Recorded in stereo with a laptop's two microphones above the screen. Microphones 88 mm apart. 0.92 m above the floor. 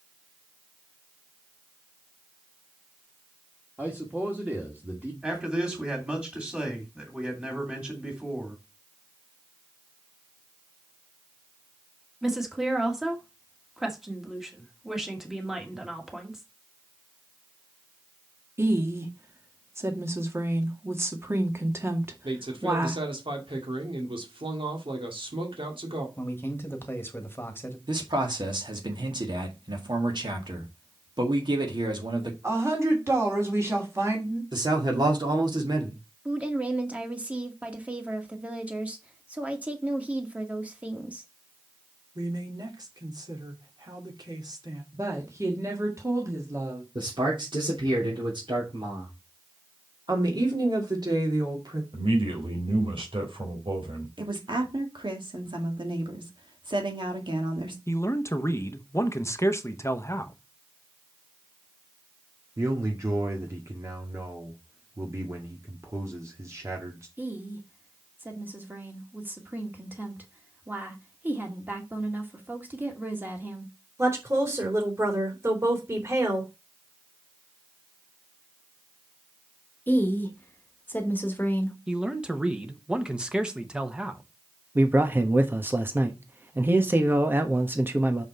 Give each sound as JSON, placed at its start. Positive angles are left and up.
{"t": 3.8, "sound": "a man speaking", "side_deg": -20, "distance_m": 1.7}
{"t": 5.2, "sound": "a man speaking", "side_deg": -15, "distance_m": 3.0}
{"t": 12.2, "sound": "a woman speaking", "side_deg": -5, "distance_m": 1.6}
{"t": 18.6, "sound": "a woman speaking", "side_deg": -30, "distance_m": 2.0}
{"t": 22.2, "sound": "a man speaking", "side_deg": -75, "distance_m": 2.0}
{"t": 26.2, "sound": "a man speaking", "side_deg": 25, "distance_m": 1.5}
{"t": 27.9, "sound": "a man speaking", "side_deg": -60, "distance_m": 1.9}
{"t": 32.4, "sound": "a woman speaking", "side_deg": -30, "distance_m": 3.0}
{"t": 34.5, "sound": "a man speaking", "side_deg": -55, "distance_m": 2.0}
{"t": 36.2, "sound": "a woman speaking", "side_deg": -15, "distance_m": 2.0}
{"t": 42.1, "sound": "a man speaking", "side_deg": -50, "distance_m": 3.0}
{"t": 44.9, "sound": "a woman speaking", "side_deg": -35, "distance_m": 1.5}
{"t": 47.0, "sound": "a man speaking", "side_deg": -70, "distance_m": 3.0}
{"t": 50.1, "sound": "a woman speaking", "side_deg": -50, "distance_m": 2.5}
{"t": 51.9, "sound": "a man speaking", "side_deg": -80, "distance_m": 3.5}
{"t": 54.2, "sound": "a woman speaking", "side_deg": -65, "distance_m": 2.0}
{"t": 57.9, "sound": "a man speaking", "side_deg": 30, "distance_m": 0.8}
{"t": 62.6, "sound": "a man speaking", "side_deg": -35, "distance_m": 1.7}
{"t": 67.2, "sound": "a woman speaking", "side_deg": -25, "distance_m": 1.7}
{"t": 74.0, "sound": "a woman speaking", "side_deg": -30, "distance_m": 3.5}
{"t": 79.9, "sound": "a woman speaking", "side_deg": 20, "distance_m": 1.3}
{"t": 81.9, "sound": "a man speaking", "side_deg": -10, "distance_m": 1.0}
{"t": 84.8, "sound": "a man speaking", "side_deg": -25, "distance_m": 1.4}